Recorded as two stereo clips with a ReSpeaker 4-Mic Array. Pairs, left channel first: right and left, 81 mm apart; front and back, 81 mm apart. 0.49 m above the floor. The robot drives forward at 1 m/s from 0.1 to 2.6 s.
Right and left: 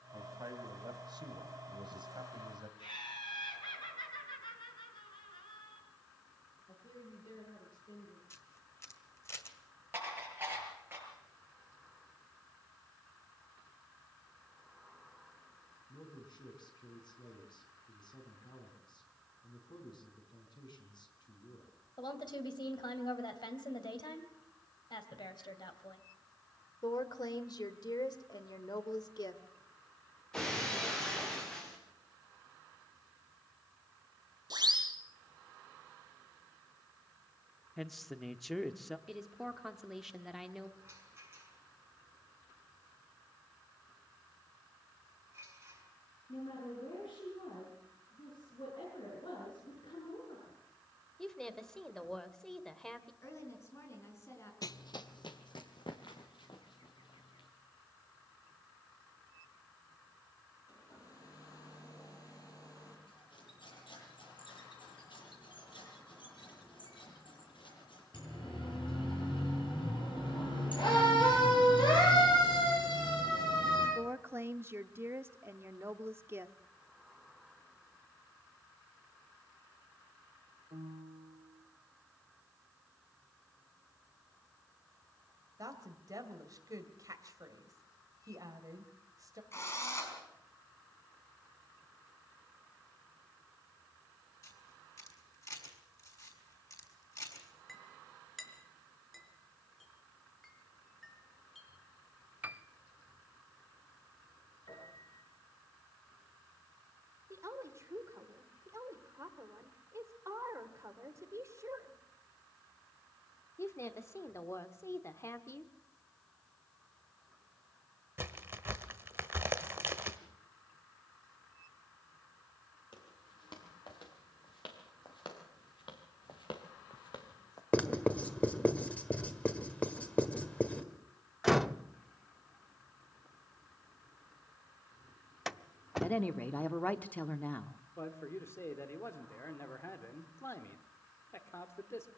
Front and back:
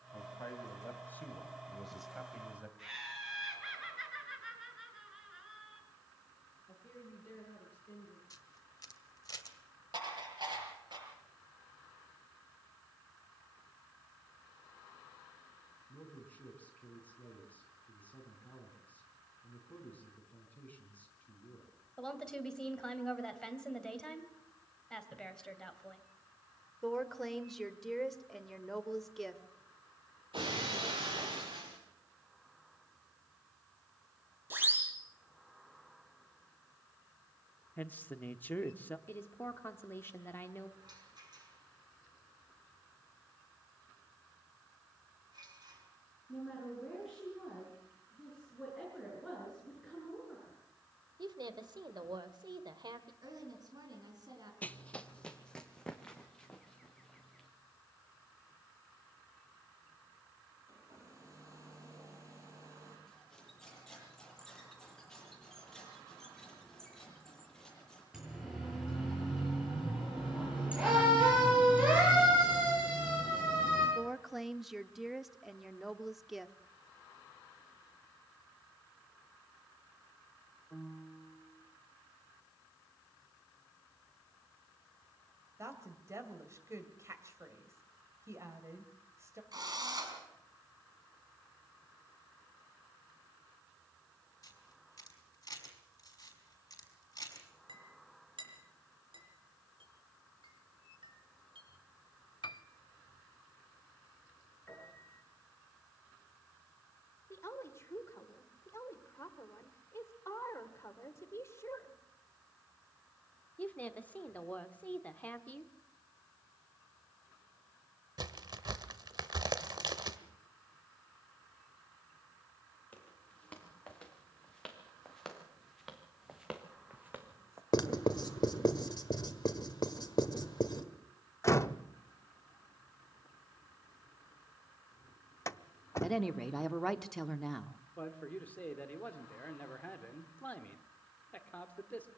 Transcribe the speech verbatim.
and Tyrell left Siwa and was as happy as ever. I figured you better not extend it. Northern ships carried slaves to the southern colonies and the produce of the plantations to Europe. But won't the two be seen climbing over that fence in the daytime? Asked the barrister doubtfully. Thor claims your dearest and your noblest gift. Hence the nature itself. It is poor consolation that I know. No matter where she was, this whatever it was would come along. You've never seen the works either, have you? Early next morning I set out. Your dearest and your noblest gift. That's a devilish good catchphrase, he added. St- True color, the only proper one, is our color, to be sure. You've never seen the works either, have you? At any rate, I have a right to tell her now. But for you to say that he wasn't there and never had been, blimey, that cops the distance.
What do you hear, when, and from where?
0.1 s a man speaking: 45° left, 2.5 m; by 2.7 s 110° left, 2 m
2.8 s laughter: 95° right, 6.5 m
6.7 s a woman speaking: 65° right, 10 m
8.3 s a camera shutter: 35° right, 2 m
9.9 s dishes clattering: 155° left, 7 m
15.9 s a man speaking: 70° right, 5 m
22.0 s a woman speaking: 80° right, 2.5 m
26.8 s a woman speaking: 85° right, 1.6 m
30.3 s breaking glass: 170° right, 5 m
34.5 s a siren: 115° left, 4 m
37.8 s a man speaking: 5° right, 0.9 m
39.1 s a woman speaking: 10° left, 1.3 m
40.8 s a rattle: 150° left, 6.5 m
46.3 s a woman speaking: 95° right, 8 m
51.2 s a woman speaking: 170° right, 1.8 m
53.2 s a woman speaking: 140° right, 5 m
54.6 s running footsteps: 65° right, 0.8 m; by 57.5 s 85° right, 4 m
60.7 s a hair dryer: 130° right, 7 m
63.1 s cutlery clinking: 80° right, 8.5 m
68.1 s a siren: 95° right, 9.5 m; by 73.8 s 110° right, 13.5 m
74.0 s a woman speaking: 95° left, 0.9 m
80.7 s a piano: 100° left, 3 m
85.6 s a woman speaking: 130° left, 2.5 m
89.5 s a drill: 145° right, 5.5 m
94.4 s a camera shutter: 45° right, 5.5 m
97.7 s a clink: straight behind, 4 m
102.4 s a piano: 20° left, 0.6 m
104.7 s a piano: 70° right, 9 m
107.3 s a woman speaking: 50° left, 2 m
113.6 s a woman speaking: 60° right, 1.3 m
118.2 s a crack: 150° left, 1.2 m
122.9 s footsteps: 70° right, 5 m; by 127.6 s 125° right, 1.8 m
127.7 s writing: 20° right, 1.7 m
131.4 s a door slam: 5° left, 0.5 m
136.0 s a woman speaking: 80° right, 0.9 m
138.0 s a man speaking: 60° right, 1.5 m